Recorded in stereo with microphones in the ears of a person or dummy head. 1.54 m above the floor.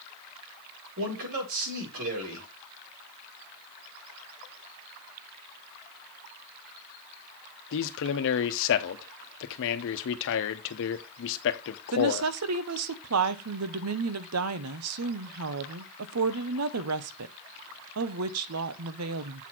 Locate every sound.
1.0 s a man speaking: 75° right (ahead or behind), 5.5 m
7.7 s a man speaking: 70° left (ahead or behind), 1.0 m
11.9 s a woman speaking: 75° right (ahead or behind), 0.8 m